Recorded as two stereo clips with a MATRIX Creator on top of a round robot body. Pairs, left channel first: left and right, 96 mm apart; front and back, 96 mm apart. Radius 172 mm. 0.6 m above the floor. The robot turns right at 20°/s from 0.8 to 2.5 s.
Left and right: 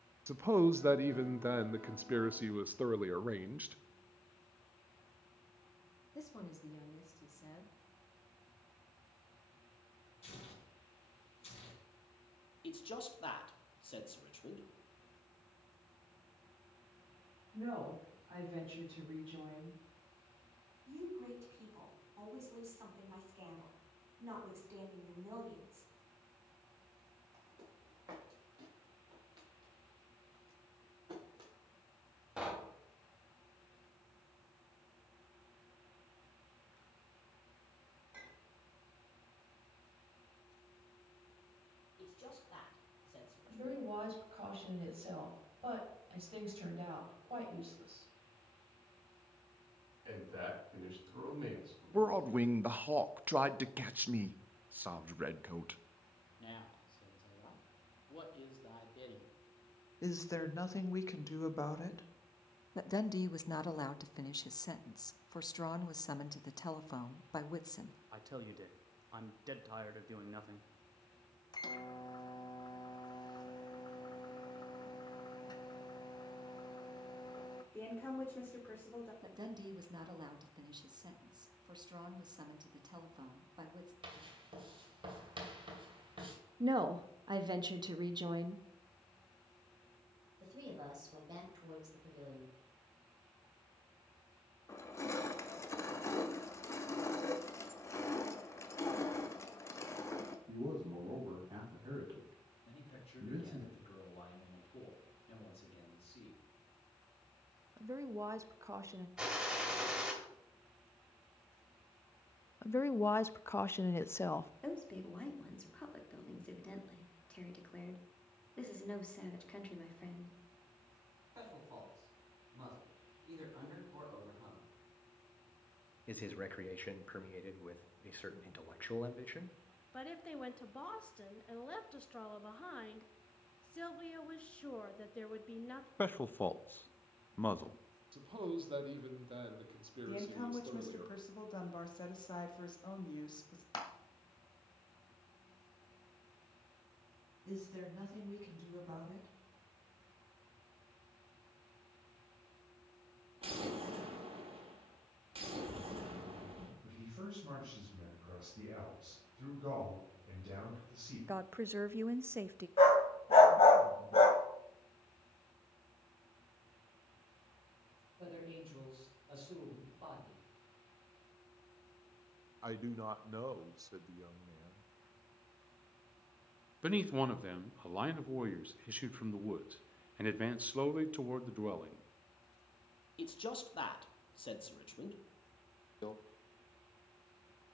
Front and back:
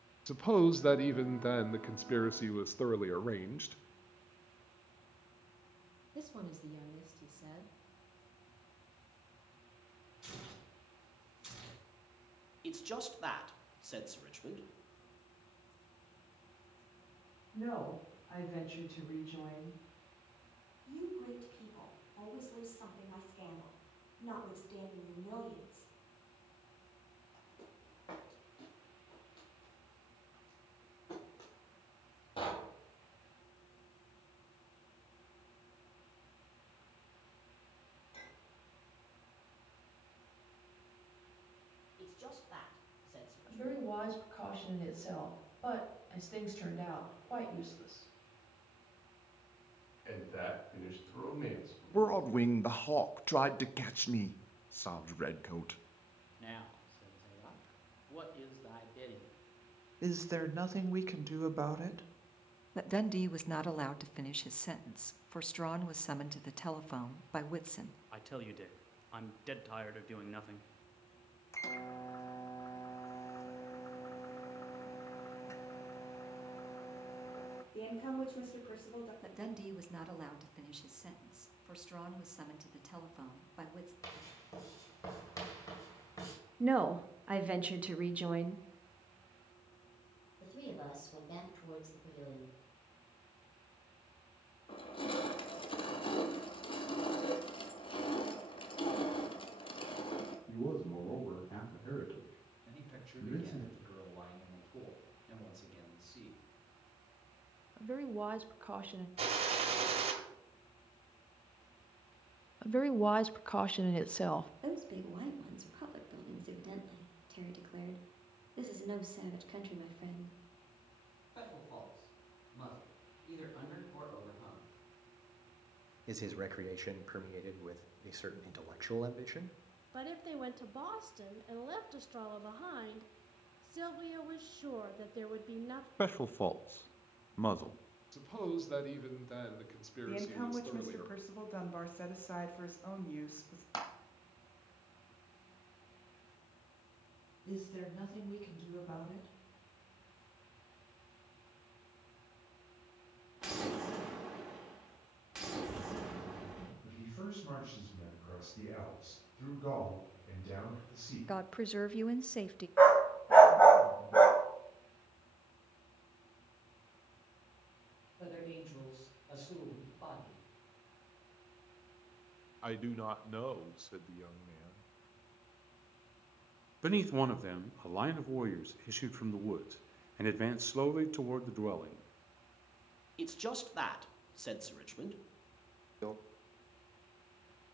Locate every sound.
0.3 s a man speaking: 70° right, 0.5 m; by 3.8 s 35° right, 0.5 m
6.2 s a woman speaking: 145° left, 1.2 m
10.2 s tearing paper: 95° left, 3.5 m
12.6 s a man speaking: 95° left, 1.6 m
17.5 s a woman speaking: 65° right, 5.5 m
20.9 s a woman speaking: 30° right, 4.5 m
27.3 s footsteps: 40° right, 6 m; by 31.5 s 50° right, 2.5 m
32.4 s knocking: 10° right, 2 m
38.1 s a clink: 15° right, 3 m
42.0 s a man speaking: 85° left, 3.5 m
43.5 s a woman speaking: 75° right, 5 m
50.0 s a man speaking: 55° right, 5 m
51.9 s a man speaking: 40° right, 0.7 m
56.4 s a man speaking: 70° left, 1.4 m
60.0 s a woman speaking: 130° left, 1.0 m
62.8 s a woman speaking: 75° left, 0.7 m
68.1 s a man speaking: 85° right, 0.8 m
71.5 s a microwave: 55° left, 0.8 m
77.7 s a woman speaking: 20° left, 2 m
79.2 s a woman speaking: 100° right, 1.6 m
84.0 s writing: 55° right, 2 m
86.6 s a woman speaking: 110° right, 0.8 m
90.4 s a woman speaking: 45° right, 4.5 m
94.7 s crushing: 30° left, 0.8 m
100.5 s a man speaking: 45° right, 5.5 m
102.7 s a man speaking: 85° left, 4 m
107.8 s a woman speaking: 120° right, 0.9 m
109.2 s a gunshot: 170° right, 1.2 m
112.6 s a woman speaking: 65° left, 0.6 m
114.6 s a woman speaking: 165° left, 1.7 m
121.3 s a man speaking: 40° right, 6 m
126.1 s a man speaking: 155° left, 1.0 m
129.9 s a woman speaking: 165° left, 0.8 m
136.0 s a man speaking: 40° left, 0.6 m
138.1 s a man speaking: 90° right, 1.3 m
140.1 s a woman speaking: 65° left, 1.8 m
143.7 s crushing: 45° left, 1.5 m
147.4 s a woman speaking: 35° right, 6 m
153.4 s an explosion: 95° right, 1.6 m
156.8 s a man speaking: 50° right, 3.5 m
161.3 s a woman speaking: 65° right, 0.5 m
162.8 s a dog barking: 75° left, 1.6 m
168.2 s a man speaking: 65° right, 6 m
172.6 s a man speaking: 105° right, 0.6 m
176.8 s a man speaking: 150° right, 0.7 m
183.2 s a man speaking: 85° left, 1.1 m
186.0 s a microwave: 120° left, 0.6 m